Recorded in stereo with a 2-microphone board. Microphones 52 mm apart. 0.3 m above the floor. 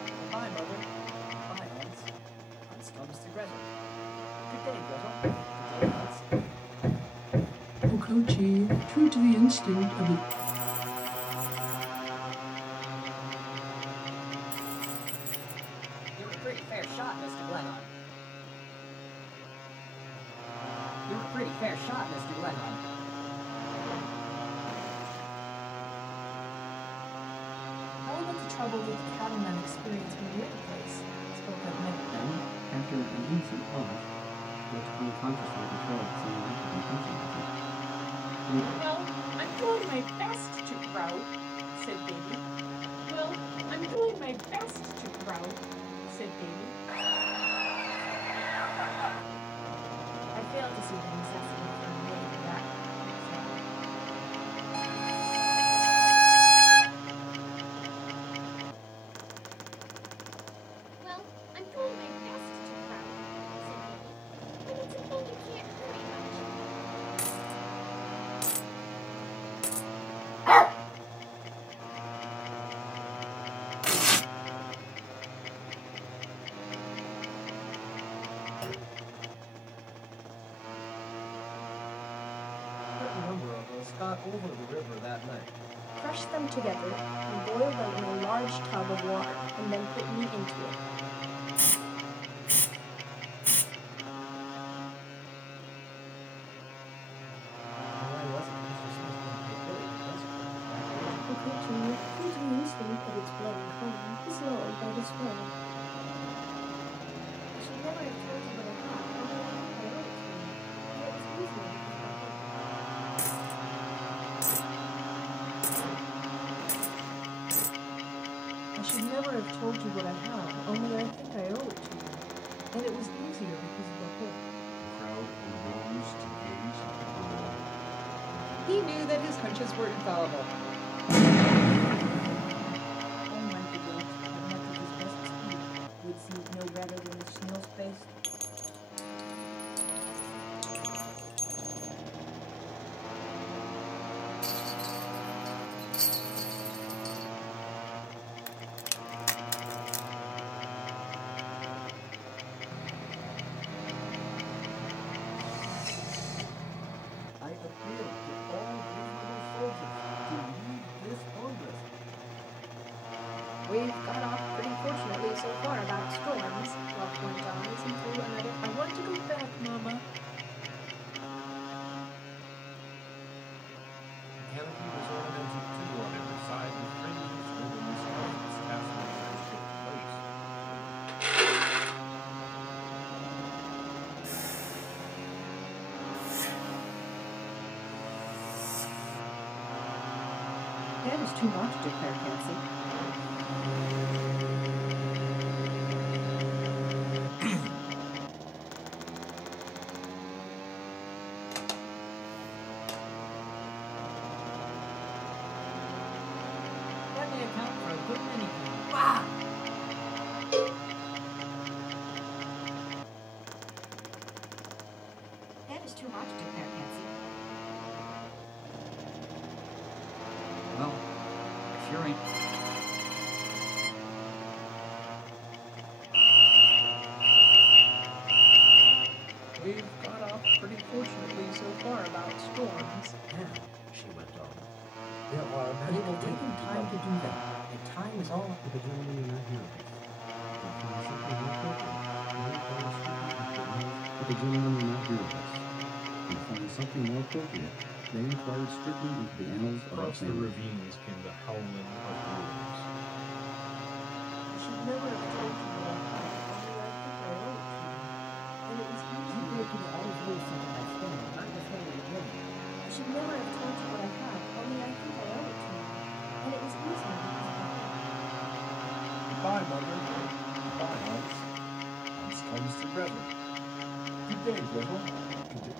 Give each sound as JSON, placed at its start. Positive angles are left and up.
{"t": 0.2, "sound": "a man speaking", "side_deg": -10, "distance_m": 1.3}
{"t": 5.2, "sound": "hammering", "side_deg": 30, "distance_m": 1.5}
{"t": 7.9, "sound": "a woman speaking", "side_deg": -15, "distance_m": 1.7}
{"t": 10.3, "sound": "keys jangling", "side_deg": -20, "distance_m": 0.7}
{"t": 16.2, "sound": "a man speaking", "side_deg": 45, "distance_m": 2.0}
{"t": 21.1, "sound": "a man speaking", "side_deg": 45, "distance_m": 2.0}
{"t": 28.1, "sound": "a woman speaking", "side_deg": 20, "distance_m": 2.0}
{"t": 32.1, "sound": "a man speaking", "side_deg": -15, "distance_m": 1.6}
{"t": 38.8, "sound": "a woman speaking", "side_deg": -40, "distance_m": 1.3}
{"t": 43.1, "sound": "a woman speaking", "side_deg": 35, "distance_m": 1.6}
{"t": 46.9, "sound": "laughter", "side_deg": 30, "distance_m": 1.7}
{"t": 50.3, "sound": "a woman speaking", "side_deg": 35, "distance_m": 1.7}
{"t": 54.7, "sound": "a violin", "side_deg": 20, "distance_m": 1.4}
{"t": 61.0, "sound": "a woman speaking", "side_deg": -20, "distance_m": 1.1}
{"t": 67.2, "sound": "a dropped coin", "side_deg": 10, "distance_m": 0.6}
{"t": 70.5, "sound": "a dog barking", "side_deg": 25, "distance_m": 0.6}
{"t": 73.8, "sound": "tearing paper", "side_deg": 15, "distance_m": 1.6}
{"t": 78.6, "sound": "a clunk", "side_deg": 15, "distance_m": 0.7}
{"t": 83.0, "sound": "a man speaking", "side_deg": 20, "distance_m": 1.8}
{"t": 86.0, "sound": "a woman speaking", "side_deg": 10, "distance_m": 1.0}
{"t": 91.6, "sound": "a hiss", "side_deg": 35, "distance_m": 0.6}
{"t": 98.0, "sound": "a man speaking", "side_deg": 0, "distance_m": 1.8}
{"t": 101.3, "sound": "a woman speaking", "side_deg": -25, "distance_m": 1.0}
{"t": 107.5, "sound": "a woman speaking", "side_deg": 25, "distance_m": 1.5}
{"t": 113.2, "sound": "a dropped coin", "side_deg": 65, "distance_m": 1.3}
{"t": 118.8, "sound": "a woman speaking", "side_deg": 15, "distance_m": 1.3}
{"t": 124.8, "sound": "a man speaking", "side_deg": 35, "distance_m": 1.9}
{"t": 128.7, "sound": "a woman speaking", "side_deg": 5, "distance_m": 0.9}
{"t": 131.1, "sound": "an explosion", "side_deg": 55, "distance_m": 1.5}
{"t": 133.3, "sound": "a woman speaking", "side_deg": 60, "distance_m": 1.7}
{"t": 138.2, "sound": "a clink", "side_deg": 10, "distance_m": 0.7}
{"t": 144.4, "sound": "a rattle", "side_deg": 15, "distance_m": 0.6}
{"t": 148.5, "sound": "a crack", "side_deg": 60, "distance_m": 0.5}
{"t": 152.7, "sound": "sawing", "side_deg": 70, "distance_m": 1.2}
{"t": 157.4, "sound": "a man speaking", "side_deg": 30, "distance_m": 2.0}
{"t": 163.7, "sound": "a woman speaking", "side_deg": 5, "distance_m": 1.3}
{"t": 168.6, "sound": "a woman speaking", "side_deg": 20, "distance_m": 1.0}
{"t": 174.4, "sound": "a man speaking", "side_deg": 35, "distance_m": 1.5}
{"t": 181.1, "sound": "crushing", "side_deg": -25, "distance_m": 0.9}
{"t": 184.2, "sound": "a whoosh", "side_deg": -60, "distance_m": 0.6}
{"t": 191.0, "sound": "a woman speaking", "side_deg": 35, "distance_m": 1.4}
{"t": 193.2, "sound": "a microwave", "side_deg": -10, "distance_m": 0.6}
{"t": 197.4, "sound": "throat clearing", "side_deg": 10, "distance_m": 0.6}
{"t": 201.5, "sound": "a crack", "side_deg": 80, "distance_m": 1.9}
{"t": 207.1, "sound": "a man speaking", "side_deg": 20, "distance_m": 1.2}
{"t": 208.9, "sound": "a shout", "side_deg": 0, "distance_m": 1.0}
{"t": 210.5, "sound": "a cowbell", "side_deg": -30, "distance_m": 1.6}
{"t": 215.7, "sound": "a woman speaking", "side_deg": 15, "distance_m": 2.0}
{"t": 220.7, "sound": "a man speaking", "side_deg": 5, "distance_m": 1.4}
{"t": 222.2, "sound": "a violin", "side_deg": -30, "distance_m": 1.7}
{"t": 226.1, "sound": "a fire alarm", "side_deg": 40, "distance_m": 3.0}
{"t": 229.6, "sound": "a woman speaking", "side_deg": 0, "distance_m": 1.1}
{"t": 233.3, "sound": "a man speaking", "side_deg": -25, "distance_m": 1.4}
{"t": 235.9, "sound": "a woman speaking", "side_deg": 35, "distance_m": 2.0}
{"t": 238.6, "sound": "a man speaking", "side_deg": 25, "distance_m": 2.0}
{"t": 244.2, "sound": "a man speaking", "side_deg": 25, "distance_m": 1.7}
{"t": 249.9, "sound": "a man speaking", "side_deg": 25, "distance_m": 1.0}
{"t": 254.5, "sound": "a woman speaking", "side_deg": 50, "distance_m": 2.0}
{"t": 259.3, "sound": "a man speaking", "side_deg": 35, "distance_m": 1.2}
{"t": 262.8, "sound": "a woman speaking", "side_deg": 50, "distance_m": 1.9}
{"t": 269.3, "sound": "a man speaking", "side_deg": 45, "distance_m": 2.0}